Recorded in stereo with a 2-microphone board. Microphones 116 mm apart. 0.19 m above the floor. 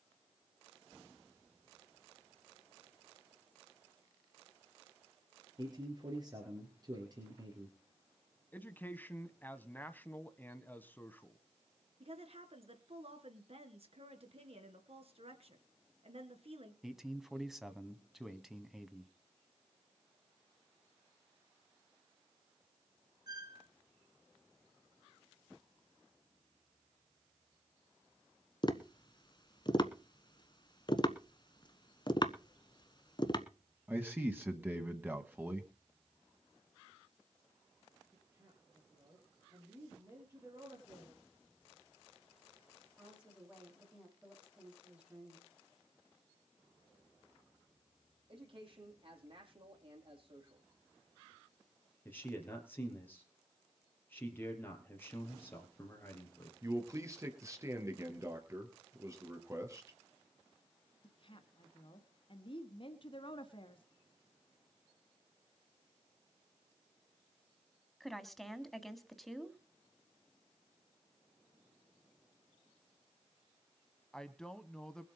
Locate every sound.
5.6 s a man speaking: 35° right (ahead or behind), 4.5 m
8.5 s a man speaking: 15° left (ahead or behind), 1.0 m
12.0 s a woman speaking: 60° right (ahead or behind), 2.5 m
16.8 s a man speaking: 5° right (ahead or behind), 1.2 m
23.3 s a squeak: 35° right (ahead or behind), 1.7 m
28.6 s tapping: 40° left (ahead or behind), 1.3 m
33.9 s a man speaking: 15° right (ahead or behind), 1.2 m
38.1 s a woman speaking: 25° right (ahead or behind), 6 m
43.0 s a woman speaking: 10° right (ahead or behind), 9 m
48.3 s a man speaking: 45° right (ahead or behind), 6 m
52.0 s a man speaking: 15° left (ahead or behind), 4 m
56.6 s a man speaking: 25° right (ahead or behind), 3 m
61.0 s a woman speaking: 50° left (ahead or behind), 1.7 m
68.0 s a woman speaking: centre (ahead or behind), 1.5 m
74.1 s a woman speaking: 5° left (ahead or behind), 1.0 m